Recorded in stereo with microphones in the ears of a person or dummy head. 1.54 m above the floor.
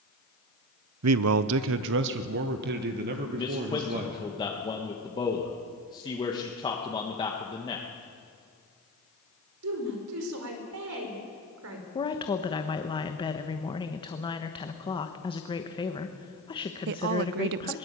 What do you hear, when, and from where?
1.0 s a man speaking: 75° right (ahead or behind), 0.7 m; by 4.2 s 50° right (ahead or behind), 2.5 m
3.4 s a man speaking: 20° left (ahead or behind), 1.8 m
9.6 s a woman speaking: 80° right, 4.5 m
11.9 s a woman speaking: 25° left (ahead or behind), 1.1 m
16.9 s a woman speaking: 45° right (ahead or behind), 0.5 m